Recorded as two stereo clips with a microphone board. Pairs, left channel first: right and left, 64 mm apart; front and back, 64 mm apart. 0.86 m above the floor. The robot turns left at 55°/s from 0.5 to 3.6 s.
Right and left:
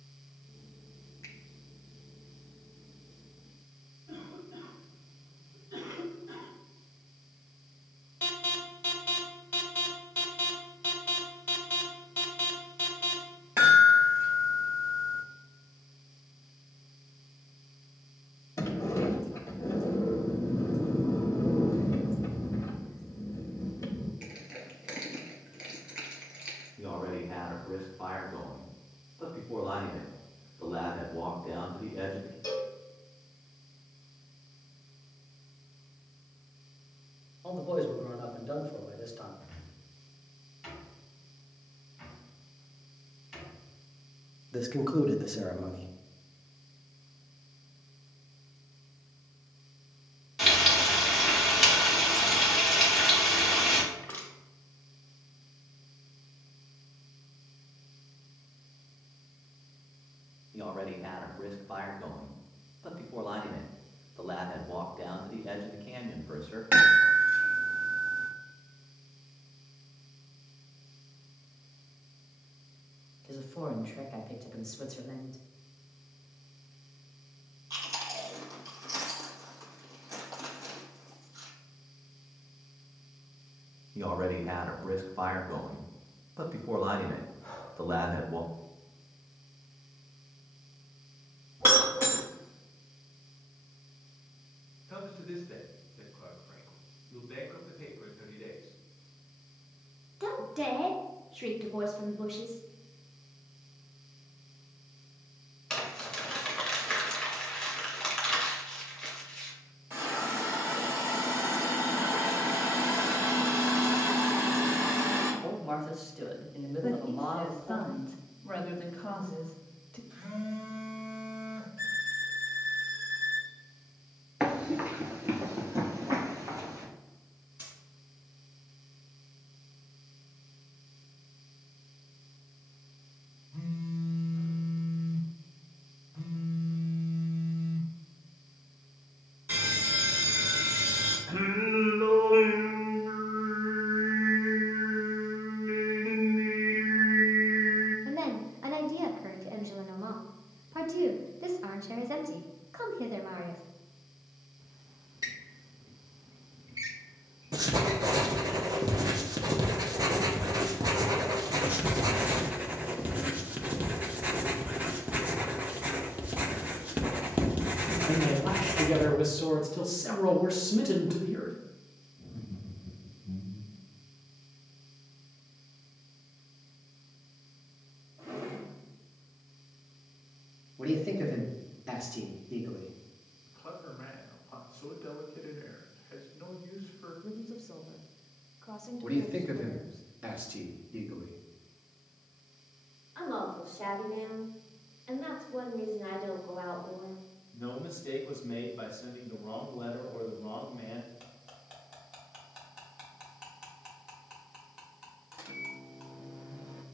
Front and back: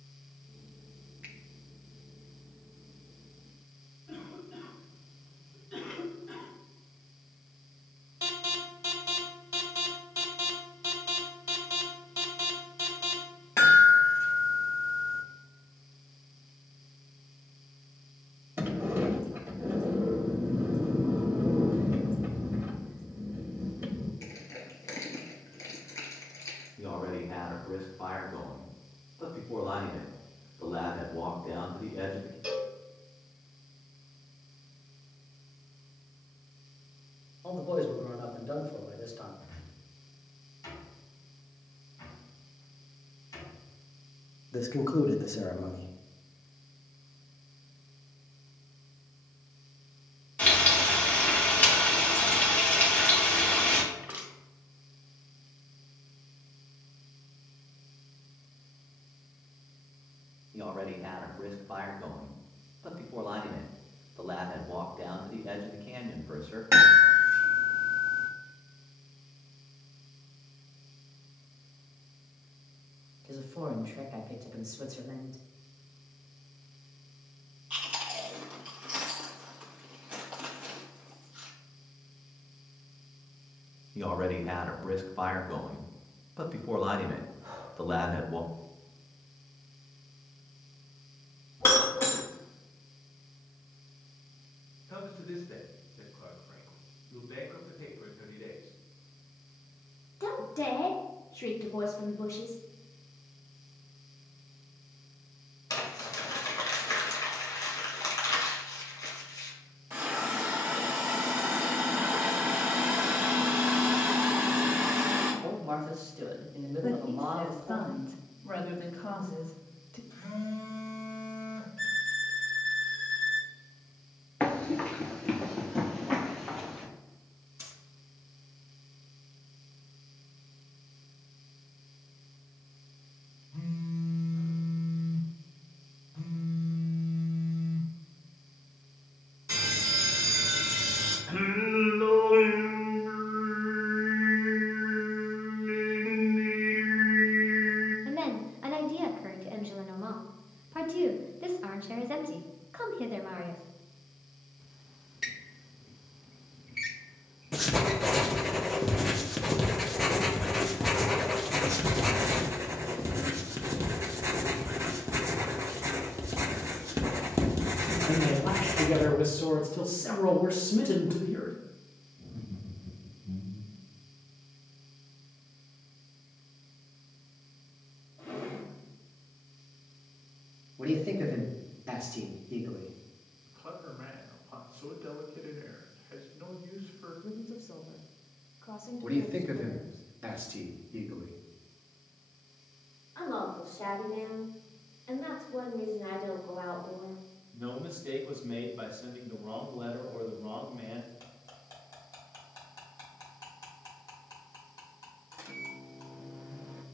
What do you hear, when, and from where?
1.2 s a finger snap: 115° right, 0.7 m; by 1.4 s 120° right, 0.7 m
4.1 s a cough: 80° left, 1.3 m
8.2 s an alarm: 145° right, 1.0 m
13.6 s a chime: 40° left, 1.5 m
18.6 s a sliding door: 125° right, 0.7 m
24.2 s crushing: 15° left, 1.5 m
26.8 s a man speaking: 15° left, 1.2 m
32.4 s a cowbell: 105° right, 0.6 m
37.4 s a man speaking: 10° right, 1.1 m
39.4 s a cupboard door: 10° left, 2 m
44.5 s a man speaking: 10° left, 0.5 m
50.4 s frying: 5° left, 1.0 m
53.9 s crushing: 135° right, 1.3 m
60.5 s a man speaking: 170° left, 1.0 m
66.7 s a chime: 145° left, 1.2 m
73.2 s a woman speaking: 170° right, 1.0 m
77.7 s chewing: 115° left, 1.0 m
84.0 s a man speaking: 100° left, 0.6 m
87.4 s breathing: 160° right, 1.0 m
91.6 s breaking glass: 45° left, 1.8 m
94.9 s a man speaking: 5° left, 2 m
100.2 s a woman speaking: 10° left, 0.6 m
105.7 s crumpling: 5° right, 1.6 m
109.9 s a hiss: 140° left, 1.5 m
115.4 s a man speaking: 175° left, 1.1 m
116.8 s a woman speaking: 30° right, 0.9 m
120.1 s a phone buzzing: 20° left, 0.8 m
121.8 s a violin: 80° left, 1.5 m
124.4 s running footsteps: 25° left, 0.9 m; by 126.8 s 85° left, 1.6 m
127.6 s a dropped coin: 145° left, 1.5 m
133.5 s a phone buzzing: 45° left, 1.9 m
139.5 s a bell: 140° left, 1.3 m
141.3 s singing: 110° left, 0.8 m
148.1 s a woman speaking: 120° left, 0.7 m
154.6 s a squeak: 95° left, 1.2 m
157.5 s writing: 90° left, 0.6 m
161.5 s writing: 150° left, 0.6 m
168.1 s a man speaking: 10° left, 0.6 m
172.2 s laughter: 150° right, 1.1 m
178.2 s a drawer: 45° left, 1.7 m
180.8 s a man speaking: 160° left, 1.0 m
183.5 s a man speaking: 155° right, 1.3 m
187.2 s a woman speaking: 5° right, 0.6 m
189.0 s a man speaking: 140° left, 1.0 m
193.2 s a woman speaking: 20° left, 1.7 m
197.5 s a man speaking: 135° right, 1.1 m
201.2 s cutlery clinking: 10° left, 1.3 m
205.3 s a microwave: 140° left, 0.7 m